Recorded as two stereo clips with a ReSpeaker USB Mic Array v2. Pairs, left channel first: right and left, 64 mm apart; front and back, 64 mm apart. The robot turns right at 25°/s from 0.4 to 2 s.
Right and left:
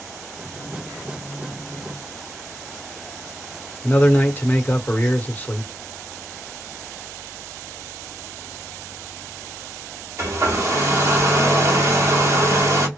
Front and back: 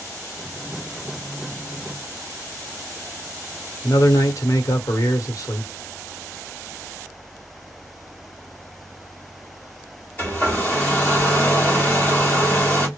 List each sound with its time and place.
3.8 s a man speaking: 30° right, 0.9 m
10.2 s a hair dryer: 60° left, 1.9 m